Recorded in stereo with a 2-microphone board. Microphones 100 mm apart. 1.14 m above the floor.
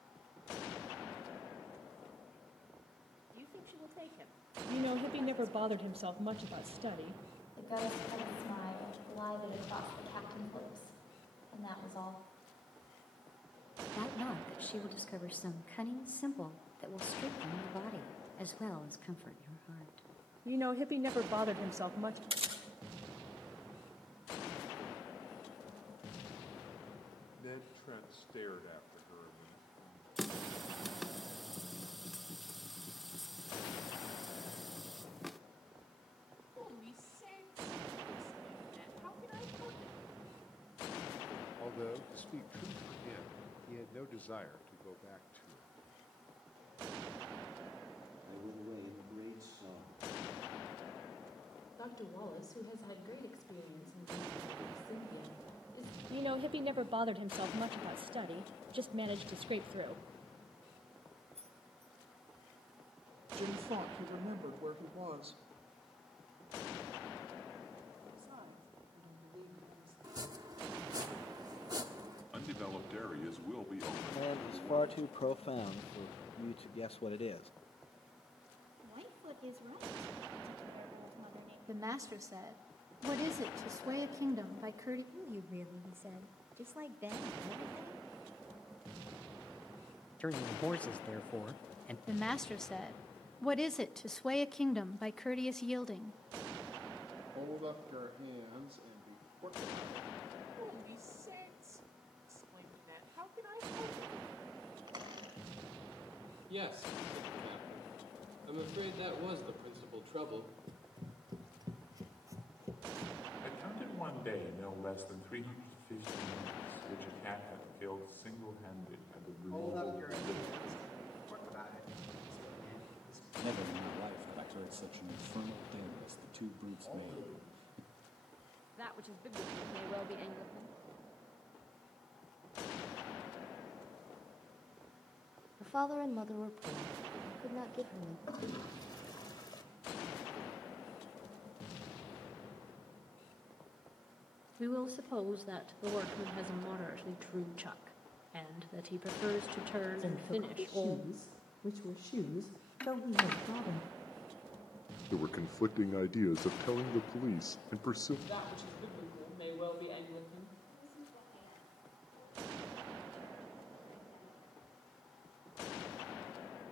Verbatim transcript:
Do you think she will take him? You know, Hippie never bothered himself much about study. The ghost had a smile glided across the captain's lips, and that was all. Doubt not that she will discover some cunning symbol that will strengthen your body, as well as comfort your heart. You know, Hippie never bothered himself much. Ned Trent stared after her a minute. Holy saints! How can I put it? Although, to speak truth for him, he had no desire to go back to it. I went away in a great song. Doctor Wallace, who has had great experience in Cynthia, is... You know, Hippie never bothered himself much about study, just managed to scrape through. Jim thought he remembered where he was. Undeveloped areas will be open. That is far too profound for you to guess what it is. Whitefoot is right. The master said, "What is it to sway a kingdom by courtesy?" You really, he said. Just like Ben and everything. Turning horses, therefore, and... The master said, "What is it to sway a kingdom by courteous yielding?" Hold up your hands and be quick. Holy saints! Exclaimed Ned. How can I help you? Yes, said the captain. I'm afraid that was the principal trouble. I counted one day no less than three hundred fifty monkeys, which a cat had killed single-handed at the removal. Hold up your hands. What about it? Never in my life had I heard such an infernal thing as the two brutes made. That which is biblical may well be Anglican. Her father and mother were poor and could not give her milk. We will suppose that the workman has a moderately true chuck, and that he prefers to turn and, and finish all shoes, which were shoes, though he had a problem. There were conflicting ideas of telling the police and pursuing. That which is biblical may well be Anglican.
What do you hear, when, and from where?
3.3 s a woman speaking: 25° right (ahead or behind), 1.6 m
4.7 s a woman speaking: 75° right (ahead or behind), 1.0 m
7.6 s a woman speaking: 50° left (ahead or behind), 7.5 m
13.9 s a woman speaking: 15° left (ahead or behind), 1.2 m
20.4 s a woman speaking: 30° right (ahead or behind), 0.7 m
22.3 s a camera shutter: 65° right (ahead or behind), 1.9 m
27.4 s a man speaking: 55° left (ahead or behind), 1.6 m
30.2 s a running tap: centre (ahead or behind), 0.5 m
36.5 s a woman speaking: 5° left (ahead or behind), 1.7 m
41.6 s a man speaking: 15° left (ahead or behind), 0.8 m
48.2 s a man speaking: 35° right (ahead or behind), 2.5 m
51.8 s a woman speaking: 40° left (ahead or behind), 4.5 m
56.1 s a woman speaking: 60° right (ahead or behind), 0.8 m
61.4 s keys jangling: 80° right, 1.3 m
63.4 s a woman speaking: 75° right (ahead or behind), 1.3 m
68.0 s a woman speaking: 65° right (ahead or behind), 3 m
70.0 s chopping: 40° right (ahead or behind), 1.3 m
72.3 s a man speaking: centre (ahead or behind), 2.0 m
74.2 s a man speaking: 80° left, 0.5 m
78.8 s a woman speaking: 80° right, 1.7 m
81.7 s a woman speaking: 30° right (ahead or behind), 1.6 m
85.1 s a woman speaking: 20° right (ahead or behind), 1.5 m
90.2 s a man speaking: 10° left (ahead or behind), 0.7 m
92.1 s a woman speaking: 5° left (ahead or behind), 0.6 m
97.3 s a man speaking: 65° right (ahead or behind), 1.5 m
100.6 s a woman speaking: 30° right (ahead or behind), 1.3 m
104.9 s a squeak: 45° right (ahead or behind), 4.5 m
106.5 s a man speaking: 80° right, 3 m
110.7 s running footsteps: 50° right (ahead or behind), 1.7 m; by 113.2 s 20° right (ahead or behind), 2 m
113.4 s a man speaking: 20° left (ahead or behind), 4.5 m
119.5 s a man speaking: 15° left (ahead or behind), 8.5 m
123.4 s a man speaking: 65° right (ahead or behind), 1.4 m
126.8 s a man speaking: 5° left (ahead or behind), 6.5 m
128.8 s a woman speaking: 15° right (ahead or behind), 0.7 m
135.6 s a woman speaking: 5° right (ahead or behind), 0.9 m
138.3 s a toilet flushing: 45° left (ahead or behind), 1.9 m
144.6 s a woman speaking: 15° right (ahead or behind), 1.3 m
150.0 s a woman speaking: 35° left (ahead or behind), 1.3 m
152.8 s a dropped coin: 15° left (ahead or behind), 0.8 m
155.1 s a man speaking: 35° left (ahead or behind), 0.6 m
158.3 s a woman speaking: 60° left (ahead or behind), 4 m
160.7 s a woman speaking: 85° left, 8 m